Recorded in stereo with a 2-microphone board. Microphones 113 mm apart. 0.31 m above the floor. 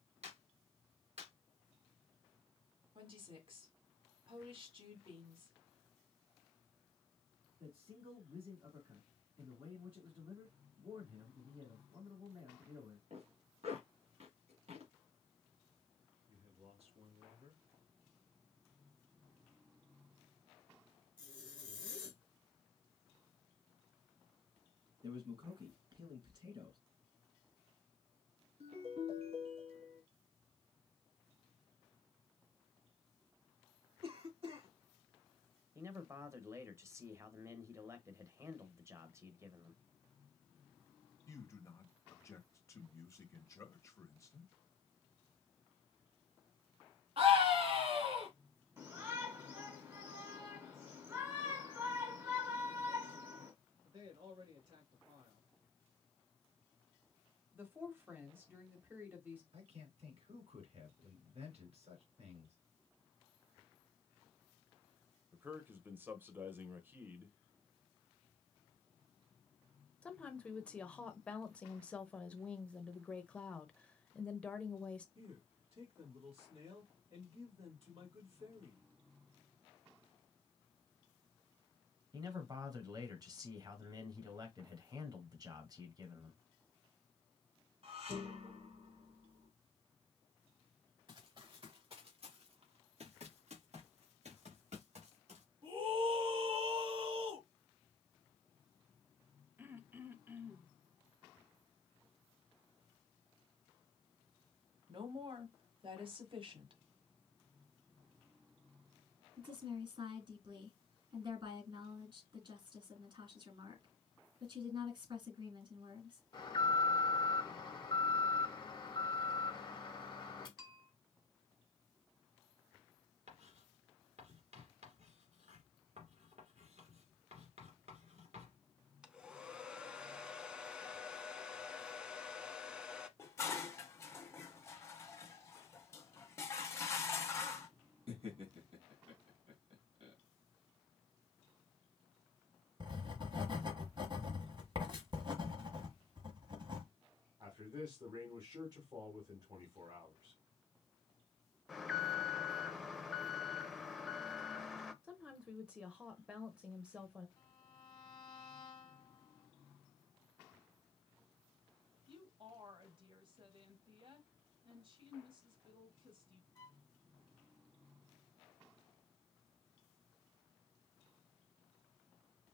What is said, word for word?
twenty-six. Polish stewed beans. That single whizzing uppercut, and the way in which it was delivered, warned him that he had a formidable man to deal with. You have lost one longer. There was Mukoki peeling potatoes. He never bothered later to see how the men he'd elected had handled the jobs he had given them. You do not object to music in church, for instance? They had already attacked the file. The four friends, during the period of these... I can't think who could have invented such things. The Kirk has been subsidizing Rakid. Sometimes we would see a hawk balancing himself on his wings under the gray cloud, and then darting away. Here, take them, little snail, and give them to my good fairy. He never bothered later to see how the men he'd elected had handled the jobs he had given them. No more. That is sufficient. Princess Mary sighed deeply, and thereby acknowledged the justice of Natasha's remark, but she did not express agreement in words. After this, the rain was sure to fall within twenty-four hours. Sometimes we would see a hawk balancing himself on... You are a dear, said Anthea, and she and Missus Biddle kissed you.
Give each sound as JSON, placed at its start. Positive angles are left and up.
{"t": 0.2, "sound": "a clap", "side_deg": -70, "distance_m": 3.5}
{"t": 3.0, "sound": "a woman speaking", "side_deg": -50, "distance_m": 2.5}
{"t": 7.6, "sound": "a man speaking", "side_deg": -50, "distance_m": 2.5}
{"t": 13.1, "sound": "a zipper", "side_deg": -70, "distance_m": 2.0}
{"t": 16.3, "sound": "a man speaking", "side_deg": -70, "distance_m": 3.0}
{"t": 21.2, "sound": "a zipper", "side_deg": -45, "distance_m": 3.0}
{"t": 25.0, "sound": "a man speaking", "side_deg": -40, "distance_m": 3.0}
{"t": 28.6, "sound": "a ringtone", "side_deg": -65, "distance_m": 2.0}
{"t": 34.0, "sound": "a cough", "side_deg": -55, "distance_m": 3.5}
{"t": 35.8, "sound": "a man speaking", "side_deg": -25, "distance_m": 1.0}
{"t": 41.3, "sound": "a man speaking", "side_deg": 25, "distance_m": 1.4}
{"t": 47.2, "sound": "a scream", "side_deg": -55, "distance_m": 3.0}
{"t": 48.8, "sound": "a shout", "side_deg": -30, "distance_m": 2.0}
{"t": 53.8, "sound": "a man speaking", "side_deg": -55, "distance_m": 3.0}
{"t": 57.5, "sound": "a woman speaking", "side_deg": -15, "distance_m": 1.7}
{"t": 59.5, "sound": "a man speaking", "side_deg": -65, "distance_m": 3.5}
{"t": 65.3, "sound": "a man speaking", "side_deg": -15, "distance_m": 0.9}
{"t": 70.0, "sound": "a woman speaking", "side_deg": 10, "distance_m": 0.8}
{"t": 75.2, "sound": "a man speaking", "side_deg": -55, "distance_m": 3.0}
{"t": 82.1, "sound": "a man speaking", "side_deg": -35, "distance_m": 1.8}
{"t": 87.8, "sound": "dishes clattering", "side_deg": -65, "distance_m": 1.9}
{"t": 91.1, "sound": "running footsteps", "side_deg": -45, "distance_m": 2.5}
{"t": 95.6, "sound": "a scream", "side_deg": -50, "distance_m": 3.5}
{"t": 99.6, "sound": "throat clearing", "side_deg": -20, "distance_m": 0.6}
{"t": 104.9, "sound": "a woman speaking", "side_deg": -50, "distance_m": 1.5}
{"t": 109.4, "sound": "a woman speaking", "side_deg": -45, "distance_m": 3.0}
{"t": 116.3, "sound": "an alarm", "side_deg": 40, "distance_m": 2.0}
{"t": 120.6, "sound": "a bell", "side_deg": -30, "distance_m": 1.6}
{"t": 123.3, "sound": "writing", "side_deg": -75, "distance_m": 2.0}
{"t": 129.0, "sound": "a hair dryer", "side_deg": -10, "distance_m": 0.7}
{"t": 133.2, "sound": "dishes clattering", "side_deg": 25, "distance_m": 1.1}
{"t": 138.1, "sound": "laughter", "side_deg": -65, "distance_m": 3.0}
{"t": 142.8, "sound": "writing", "side_deg": -45, "distance_m": 1.4}
{"t": 147.4, "sound": "a man speaking", "side_deg": -35, "distance_m": 2.5}
{"t": 151.7, "sound": "an alarm", "side_deg": 0, "distance_m": 0.7}
{"t": 155.0, "sound": "a woman speaking", "side_deg": -10, "distance_m": 0.9}
{"t": 157.4, "sound": "a violin", "side_deg": 45, "distance_m": 2.0}
{"t": 162.1, "sound": "a woman speaking", "side_deg": -50, "distance_m": 1.6}
{"t": 166.6, "sound": "a violin", "side_deg": 30, "distance_m": 1.9}